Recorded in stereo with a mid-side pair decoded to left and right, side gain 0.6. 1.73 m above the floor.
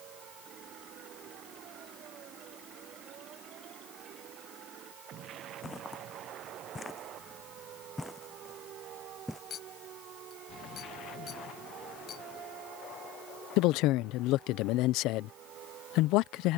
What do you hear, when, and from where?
5.6 s footsteps: 25° left; by 9.4 s 5° left
9.5 s a clink: 50° left
13.6 s a man speaking: 70° left